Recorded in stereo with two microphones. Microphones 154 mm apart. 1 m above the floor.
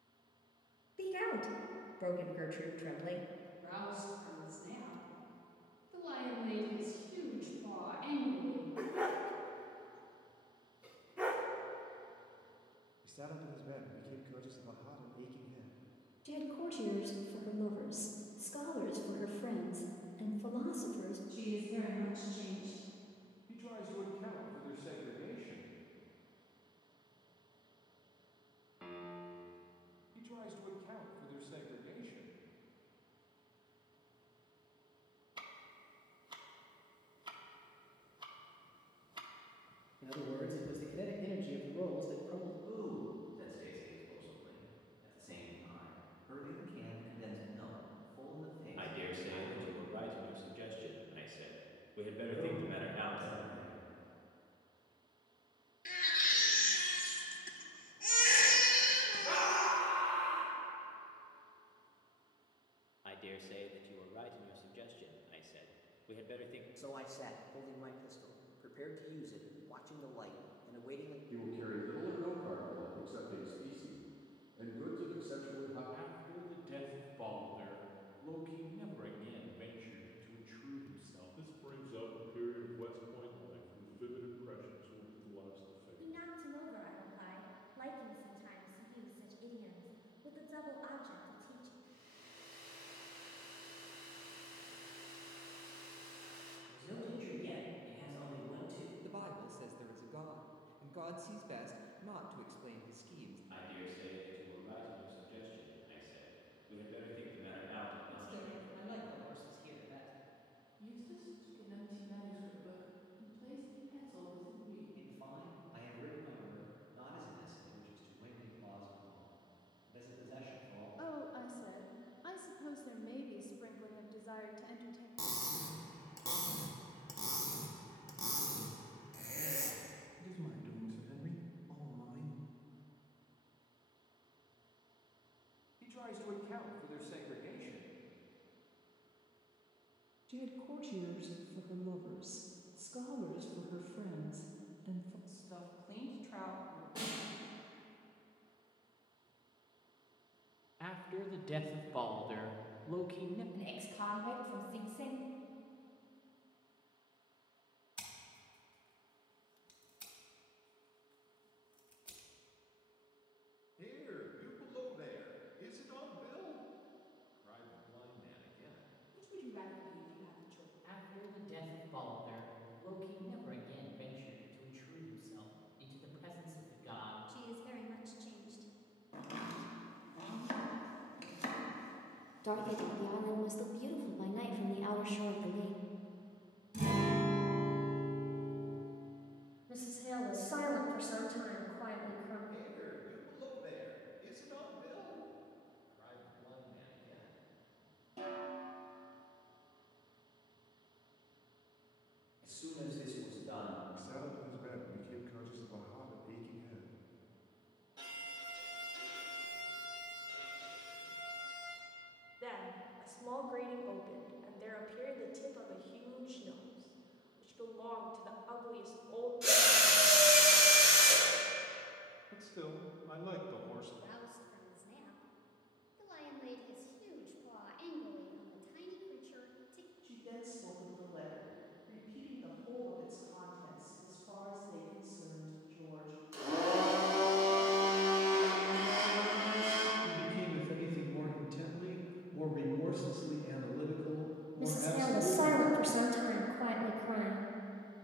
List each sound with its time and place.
1.0 s a woman speaking: 70° left (ahead or behind), 0.8 m
3.6 s a woman speaking: 70° right (ahead or behind), 1.8 m
8.8 s a dog barking: 10° right (ahead or behind), 0.6 m
13.0 s a man speaking: 30° right (ahead or behind), 0.6 m
16.2 s a woman speaking: 45° left (ahead or behind), 0.9 m
21.3 s a woman speaking: 40° left (ahead or behind), 1.9 m
23.5 s a man speaking: 20° left (ahead or behind), 0.9 m
28.8 s a piano: 5° right (ahead or behind), 0.7 m
30.1 s a man speaking: 30° right (ahead or behind), 0.8 m
35.4 s ticking: 30° right (ahead or behind), 0.5 m
40.0 s a man speaking: 15° left (ahead or behind), 0.7 m
42.6 s a man speaking: 15° right (ahead or behind), 1.8 m
48.8 s a man speaking: 60° right (ahead or behind), 1.1 m
52.3 s a man speaking: 25° left (ahead or behind), 1.9 m
55.9 s a baby crying: 60° left (ahead or behind), 0.6 m
59.2 s a scream: centre (ahead or behind), 2 m
63.0 s a man speaking: 55° left (ahead or behind), 0.5 m
66.8 s a man speaking: 20° left (ahead or behind), 0.7 m
71.3 s a man speaking: 35° right (ahead or behind), 0.9 m
75.9 s a man speaking: 10° right (ahead or behind), 1.2 m
81.4 s a man speaking: 10° left (ahead or behind), 0.7 m
86.0 s a woman speaking: 85° right, 1.2 m
91.8 s a hair dryer: 70° right (ahead or behind), 1.2 m
96.7 s a man speaking: 15° left (ahead or behind), 1.8 m
99.0 s a woman speaking: 45° right (ahead or behind), 0.6 m
103.5 s a man speaking: 65° right (ahead or behind), 1.8 m
108.1 s a man speaking: 60° right (ahead or behind), 1.5 m
110.8 s a woman speaking: 10° right (ahead or behind), 1.6 m
115.0 s a man speaking: 55° right (ahead or behind), 1.2 m
121.0 s a woman speaking: 25° left (ahead or behind), 0.5 m
125.2 s cutlery clinking: 25° left (ahead or behind), 0.6 m
130.2 s a man speaking: centre (ahead or behind), 0.9 m
135.8 s a man speaking: 15° left (ahead or behind), 0.8 m
140.3 s a woman speaking: 40° right (ahead or behind), 0.6 m
145.3 s a woman speaking: 15° left (ahead or behind), 0.8 m
146.9 s a snare drum: 25° right (ahead or behind), 2.5 m
150.8 s a man speaking: 5° left (ahead or behind), 0.6 m
153.5 s a woman speaking: 50° left (ahead or behind), 1.2 m
158.0 s scissors: 5° left (ahead or behind), 1.1 m
163.8 s a man speaking: 15° left (ahead or behind), 1.1 m
169.1 s a woman speaking: 45° left (ahead or behind), 1.6 m
170.8 s a man speaking: 20° left (ahead or behind), 1.6 m
177.3 s a woman speaking: 5° right (ahead or behind), 1.0 m
179.1 s chopping: 50° left (ahead or behind), 0.9 m
182.4 s a woman speaking: 50° left (ahead or behind), 0.7 m
186.7 s a guitar: 65° right (ahead or behind), 1.8 m
189.7 s a woman speaking: 10° left (ahead or behind), 1.5 m
192.5 s a man speaking: 25° left (ahead or behind), 1.7 m
198.2 s a snare drum: 45° right (ahead or behind), 1.7 m
202.4 s a man speaking: 65° right (ahead or behind), 2 m
203.9 s a man speaking: 15° left (ahead or behind), 1.0 m
208.0 s a violin: 30° right (ahead or behind), 1.2 m
212.4 s a woman speaking: 5° right (ahead or behind), 1.0 m
219.4 s a drill: 5° right (ahead or behind), 2 m
222.3 s a man speaking: 25° left (ahead or behind), 0.9 m
224.0 s a woman speaking: 55° left (ahead or behind), 0.6 m
230.0 s a woman speaking: 40° right (ahead or behind), 1.3 m
236.3 s a blender: 20° right (ahead or behind), 2 m
240.0 s a man speaking: 50° left (ahead or behind), 1.1 m
244.6 s a woman speaking: 45° right (ahead or behind), 0.7 m